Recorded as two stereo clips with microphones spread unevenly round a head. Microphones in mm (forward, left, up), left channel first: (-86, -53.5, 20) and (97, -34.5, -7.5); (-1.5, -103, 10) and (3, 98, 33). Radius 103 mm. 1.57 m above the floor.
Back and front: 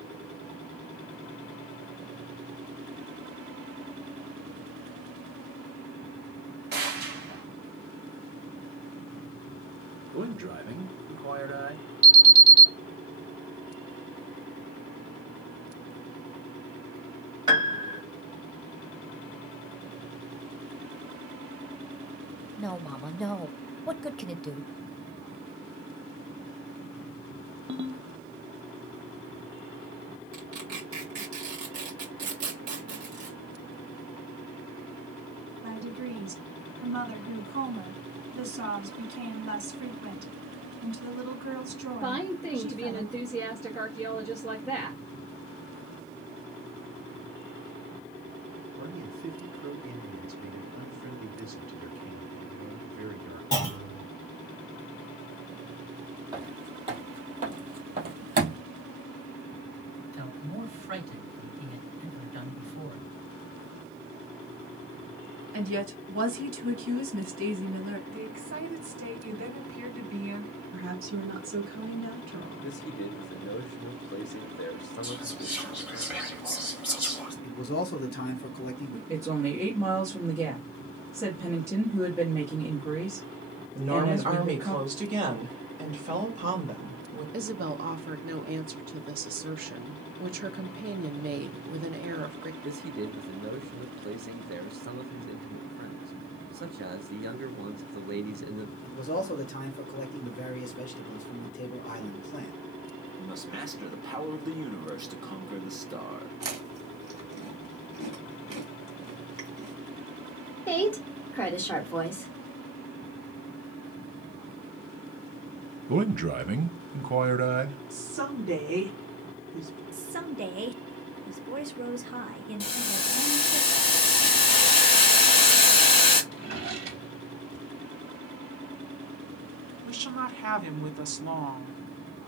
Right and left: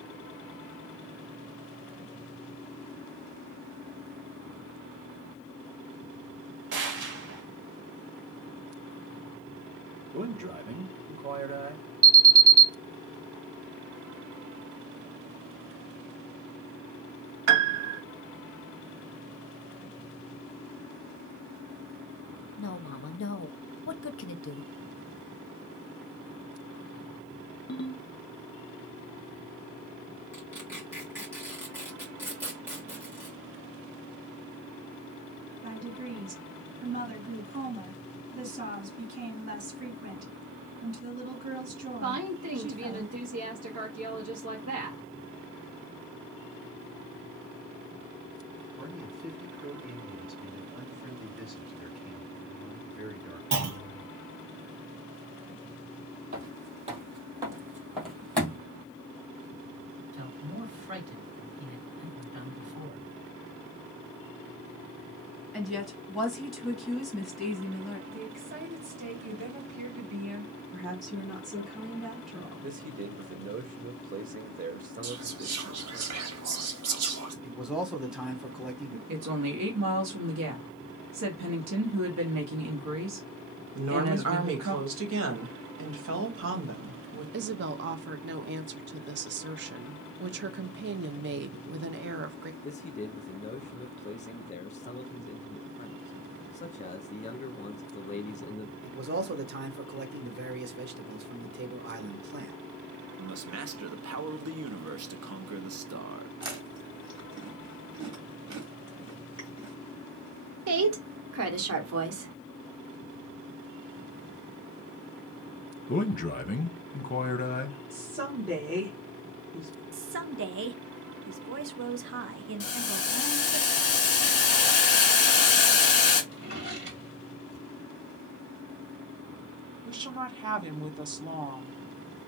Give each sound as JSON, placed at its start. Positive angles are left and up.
{"t": 6.7, "sound": "a gunshot", "azimuth_deg": 55, "distance_m": 1.0}
{"t": 10.1, "sound": "a man speaking", "azimuth_deg": 35, "distance_m": 1.1}
{"t": 12.0, "sound": "an alarm", "azimuth_deg": 35, "distance_m": 2.5}
{"t": 17.5, "sound": "a piano", "azimuth_deg": 75, "distance_m": 0.9}
{"t": 22.6, "sound": "a woman speaking", "azimuth_deg": -95, "distance_m": 0.6}
{"t": 27.7, "sound": "a ringtone", "azimuth_deg": -55, "distance_m": 0.6}
{"t": 30.3, "sound": "tearing paper", "azimuth_deg": 10, "distance_m": 2.0}
{"t": 35.6, "sound": "a woman speaking", "azimuth_deg": 35, "distance_m": 2.5}
{"t": 42.0, "sound": "a woman speaking", "azimuth_deg": 85, "distance_m": 1.0}
{"t": 48.8, "sound": "a man speaking", "azimuth_deg": 5, "distance_m": 2.0}
{"t": 53.5, "sound": "a clunk", "azimuth_deg": 115, "distance_m": 1.6}
{"t": 56.3, "sound": "footsteps", "azimuth_deg": 80, "distance_m": 2.0}
{"t": 60.1, "sound": "a man speaking", "azimuth_deg": 35, "distance_m": 2.5}
{"t": 65.5, "sound": "a woman speaking", "azimuth_deg": 0, "distance_m": 1.8}
{"t": 68.1, "sound": "a woman speaking", "azimuth_deg": 35, "distance_m": 2.5}
{"t": 70.7, "sound": "a woman speaking", "azimuth_deg": 0, "distance_m": 2.0}
{"t": 72.6, "sound": "a man speaking", "azimuth_deg": 140, "distance_m": 0.8}
{"t": 75.0, "sound": "whispering", "azimuth_deg": 90, "distance_m": 1.5}
{"t": 77.4, "sound": "a man speaking", "azimuth_deg": 170, "distance_m": 0.9}
{"t": 79.1, "sound": "a woman speaking", "azimuth_deg": 85, "distance_m": 1.1}
{"t": 83.8, "sound": "a woman speaking", "azimuth_deg": 65, "distance_m": 1.6}
{"t": 87.3, "sound": "a woman speaking", "azimuth_deg": 60, "distance_m": 0.6}
{"t": 92.6, "sound": "a man speaking", "azimuth_deg": -35, "distance_m": 0.9}
{"t": 98.8, "sound": "a man speaking", "azimuth_deg": 130, "distance_m": 0.9}
{"t": 103.2, "sound": "a man speaking", "azimuth_deg": 80, "distance_m": 0.8}
{"t": 106.4, "sound": "chewing", "azimuth_deg": 45, "distance_m": 1.6}
{"t": 110.7, "sound": "a woman speaking", "azimuth_deg": 105, "distance_m": 1.2}
{"t": 115.9, "sound": "a man speaking", "azimuth_deg": -40, "distance_m": 0.7}
{"t": 117.9, "sound": "a woman speaking", "azimuth_deg": 25, "distance_m": 1.5}
{"t": 119.9, "sound": "a woman speaking", "azimuth_deg": 60, "distance_m": 0.8}
{"t": 122.6, "sound": "boiling", "azimuth_deg": -140, "distance_m": 1.1}
{"t": 126.3, "sound": "a drawer", "azimuth_deg": 35, "distance_m": 2.5}
{"t": 129.8, "sound": "a woman speaking", "azimuth_deg": 20, "distance_m": 0.8}